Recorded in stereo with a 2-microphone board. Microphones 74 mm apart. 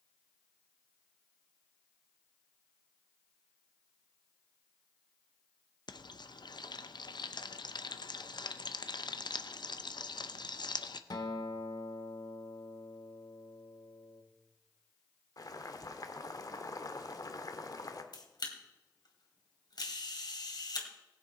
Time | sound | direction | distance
5.9 | frying | 75° left (ahead or behind) | 0.6 m
11.1 | a guitar | 65° left (ahead or behind) | 1.3 m
15.4 | boiling | 55° left (ahead or behind) | 1.1 m
18.1 | a camera shutter | 65° left (ahead or behind) | 2 m